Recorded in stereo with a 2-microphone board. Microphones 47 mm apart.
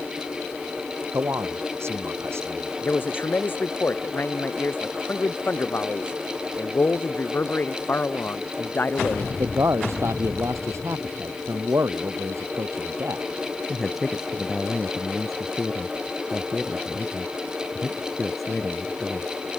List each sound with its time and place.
1.1 s a man speaking: 65° right (ahead or behind); by 2.7 s 60° right (ahead or behind)
2.8 s a man speaking: 45° left (ahead or behind)
9.4 s a man speaking: 75° right (ahead or behind)
13.7 s a man speaking: centre (ahead or behind)